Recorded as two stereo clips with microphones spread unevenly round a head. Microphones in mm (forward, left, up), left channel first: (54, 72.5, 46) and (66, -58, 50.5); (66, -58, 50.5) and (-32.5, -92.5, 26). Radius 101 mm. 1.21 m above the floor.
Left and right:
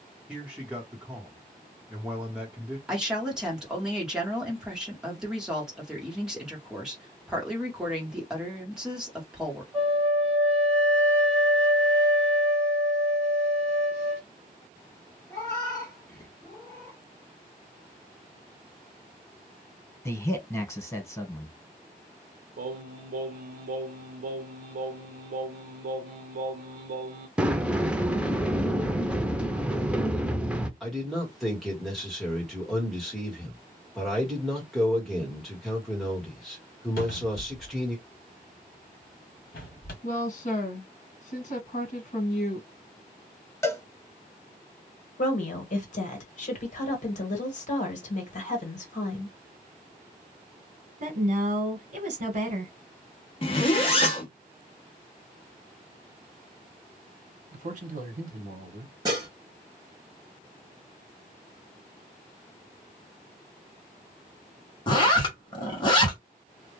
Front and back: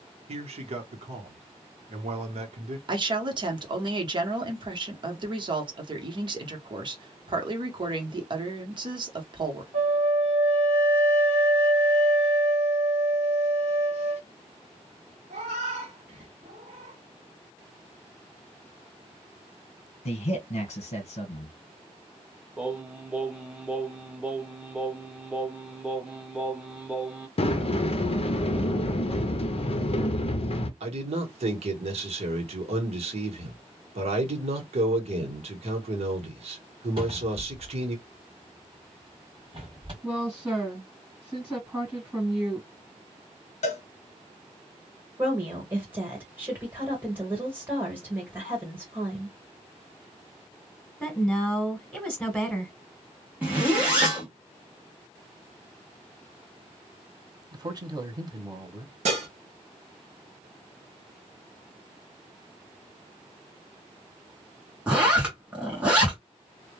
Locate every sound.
0.3 s a man speaking: 170° right, 0.9 m
2.9 s a woman speaking: 170° right, 1.0 m
9.7 s a flute: 175° right, 1.6 m
15.3 s a cat meowing: 170° left, 1.2 m
20.1 s a man speaking: 30° left, 1.2 m
22.6 s singing: 75° right, 0.7 m
27.4 s a sliding door: 5° right, 0.6 m
30.8 s a man speaking: 175° right, 1.0 m
37.0 s a cupboard door: 125° left, 1.4 m
40.0 s a woman speaking: 125° left, 1.5 m
43.6 s a cowbell: 30° left, 0.9 m
45.2 s a woman speaking: 130° left, 1.2 m
51.0 s a woman speaking: 70° right, 1.0 m
53.4 s a zipper: 105° left, 0.6 m
57.5 s a man speaking: 115° right, 0.9 m
59.0 s dishes clattering: 155° right, 0.8 m
64.9 s a zipper: 135° left, 0.9 m